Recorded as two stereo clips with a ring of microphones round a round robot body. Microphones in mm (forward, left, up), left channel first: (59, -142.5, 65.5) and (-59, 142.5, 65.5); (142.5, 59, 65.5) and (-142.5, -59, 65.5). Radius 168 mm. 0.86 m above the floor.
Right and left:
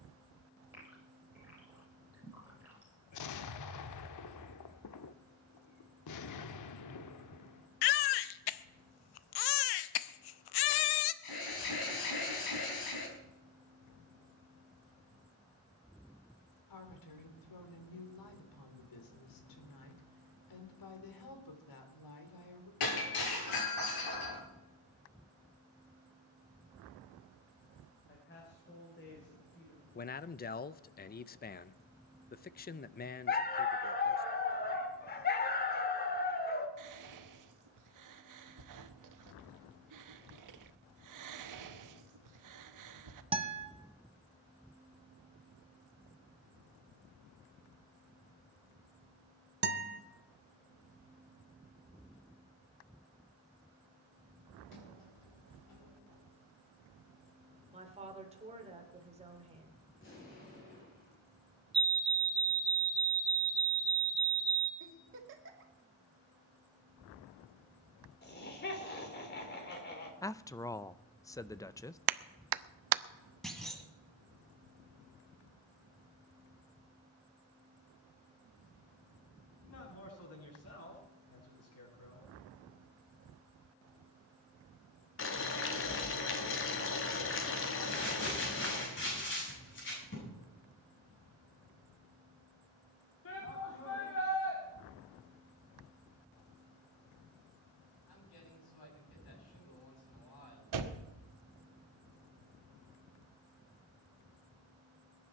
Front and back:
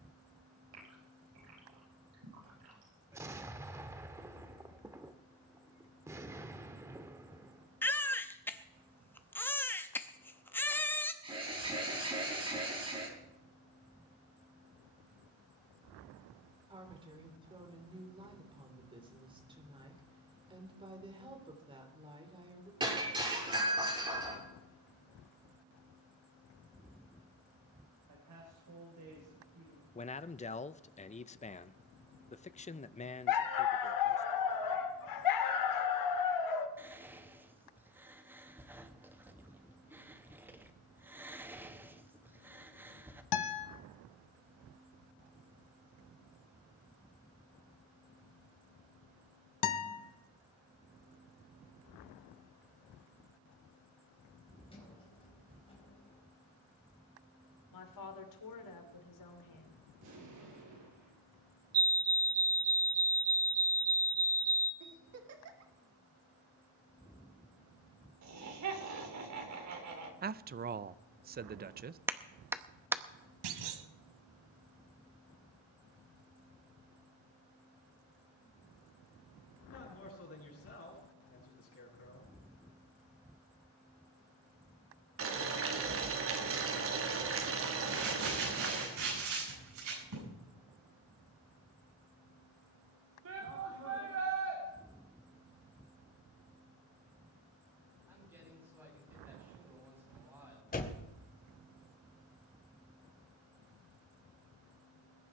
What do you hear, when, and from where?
0.7 s a gasp: 165° right, 9 m
3.1 s an explosion: 80° right, 0.6 m
7.8 s a baby crying: 60° right, 0.6 m
11.2 s an alarm: 85° right, 4.5 m
16.7 s a woman speaking: 85° right, 3 m
22.8 s breaking glass: 80° right, 7.5 m
28.1 s a man speaking: 125° right, 4 m
29.9 s a man speaking: 30° right, 0.6 m
33.3 s a dog barking: 5° right, 1.2 m
36.8 s whispering: 120° left, 1.5 m
43.3 s a guitar: 40° left, 1.6 m
49.6 s a guitar: 55° left, 1.4 m
54.7 s a sliding door: 50° right, 4.5 m
57.7 s a woman speaking: 40° left, 3 m
59.9 s an explosion: 120° right, 9 m
61.7 s a fire alarm: 175° right, 2 m
64.8 s a giggle: 160° left, 2 m
68.2 s laughter: 125° right, 4 m
70.2 s a man speaking: 140° right, 0.5 m
72.1 s a clap: 120° left, 0.7 m
73.4 s a clunk: 155° right, 1.6 m
79.6 s a man speaking: 25° right, 8.5 m
85.2 s boiling: 115° right, 2.5 m
87.9 s crumpling: 125° right, 9.5 m
93.2 s a shout: 115° right, 3 m
98.1 s a man speaking: 75° right, 7.5 m
100.7 s a door slam: 85° left, 1.6 m